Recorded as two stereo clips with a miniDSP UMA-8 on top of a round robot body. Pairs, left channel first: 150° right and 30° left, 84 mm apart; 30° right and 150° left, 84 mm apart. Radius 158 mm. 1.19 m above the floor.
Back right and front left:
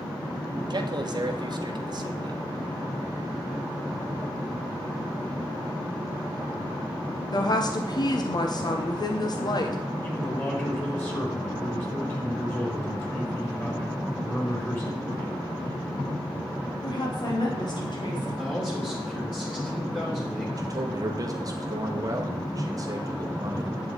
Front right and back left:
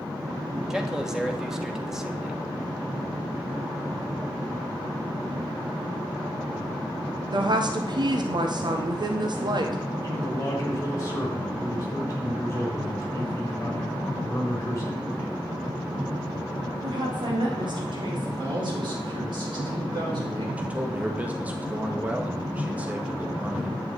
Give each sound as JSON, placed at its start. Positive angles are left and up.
{"t": 0.7, "sound": "a man speaking", "azimuth_deg": 65, "distance_m": 1.5}
{"t": 7.3, "sound": "a woman speaking", "azimuth_deg": 175, "distance_m": 1.1}
{"t": 10.0, "sound": "a man speaking", "azimuth_deg": -85, "distance_m": 4.0}
{"t": 16.8, "sound": "a woman speaking", "azimuth_deg": 180, "distance_m": 3.0}
{"t": 18.4, "sound": "a man speaking", "azimuth_deg": 130, "distance_m": 3.5}
{"t": 20.6, "sound": "a man speaking", "azimuth_deg": 75, "distance_m": 1.6}